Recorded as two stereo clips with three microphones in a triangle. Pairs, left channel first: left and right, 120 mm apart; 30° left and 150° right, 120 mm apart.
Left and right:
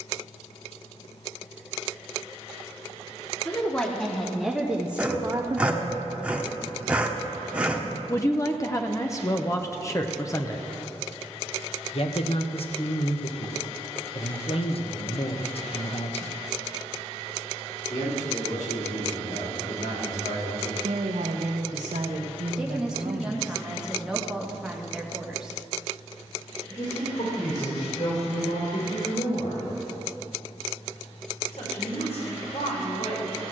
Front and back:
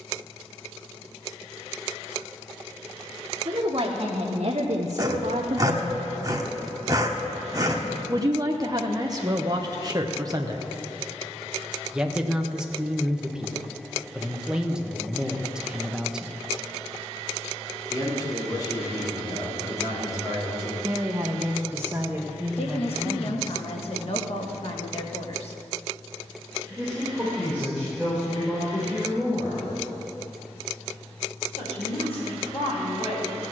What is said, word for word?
Little White Hen had never been so far from home. Would you like to have a nice, well-washed shirt for Sunday? Yet did not this plea move the people, but inflamed them more than about him. The attitude of what she was doing now could not inspire others. Harry had already decided he would taken his two young comrades at no fault to find their quarters. If the cookies are still to belong to you more. Such an easy, fine way.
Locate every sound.
3.5 s a woman speaking: 160° left, 1.7 m; by 6.0 s 120° right, 0.8 m
5.0 s sawing: 155° right, 1.1 m
8.1 s a woman speaking: 155° left, 0.7 m
11.9 s a man speaking: 125° left, 1.1 m
17.9 s a man speaking: 90° left, 3.5 m
20.8 s a woman speaking: 80° right, 1.0 m
22.6 s a woman speaking: 5° right, 2 m
26.7 s a man speaking: 110° left, 5 m
31.5 s a woman speaking: 65° left, 5.5 m